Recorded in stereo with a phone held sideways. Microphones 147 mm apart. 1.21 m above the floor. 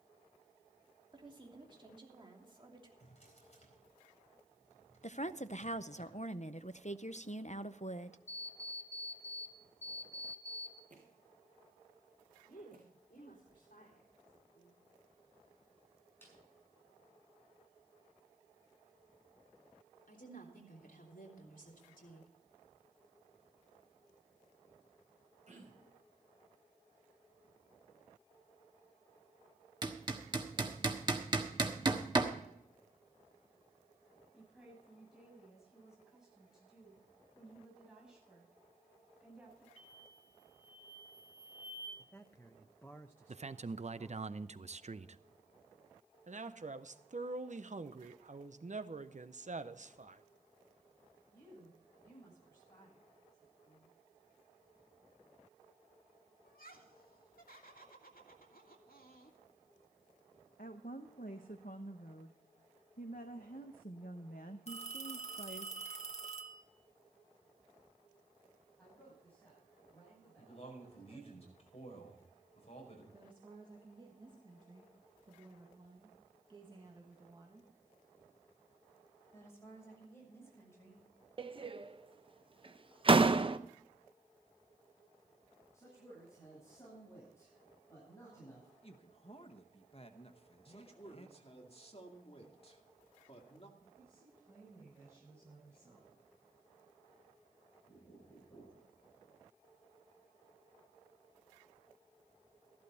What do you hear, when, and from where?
1.1 s a woman speaking: 35° right (ahead or behind), 3 m
3.0 s a drawer: 50° left (ahead or behind), 4 m
5.0 s a woman speaking: 55° left (ahead or behind), 0.6 m
8.3 s an alarm clock: 55° left (ahead or behind), 2.5 m
10.9 s footsteps: 55° right (ahead or behind), 5 m; by 12.9 s 70° right (ahead or behind), 4.5 m
12.5 s a woman speaking: 75° left (ahead or behind), 4 m
16.2 s a snare drum: 15° left (ahead or behind), 7 m
20.1 s a woman speaking: 70° left (ahead or behind), 3 m
25.5 s throat clearing: 55° right (ahead or behind), 4 m
29.8 s hammering: 30° right (ahead or behind), 1.3 m
34.3 s a woman speaking: 5° right (ahead or behind), 7.5 m
39.8 s an explosion: 75° left (ahead or behind), 2.5 m
42.0 s a man speaking: 15° left (ahead or behind), 0.8 m
43.3 s a man speaking: 50° right (ahead or behind), 0.6 m
46.3 s a man speaking: 55° right (ahead or behind), 0.9 m
51.3 s a woman speaking: 20° left (ahead or behind), 8.5 m
56.5 s laughter: 90° left, 2.5 m
60.6 s a woman speaking: 75° left (ahead or behind), 0.9 m
64.7 s a phone ringing: 45° left (ahead or behind), 1.2 m
68.8 s a man speaking: 10° left (ahead or behind), 7 m
70.4 s a man speaking: 45° left (ahead or behind), 5.5 m
73.1 s a woman speaking: 35° right (ahead or behind), 1.9 m
79.3 s a woman speaking: 20° left (ahead or behind), 7 m
81.4 s a door slam: 35° right (ahead or behind), 0.7 m
85.7 s a man speaking: 20° left (ahead or behind), 8.5 m
88.8 s a man speaking: 40° left (ahead or behind), 1.2 m
90.7 s a man speaking: 40° left (ahead or behind), 2 m
93.8 s a woman speaking: 15° right (ahead or behind), 7 m
97.9 s knocking: 15° left (ahead or behind), 9 m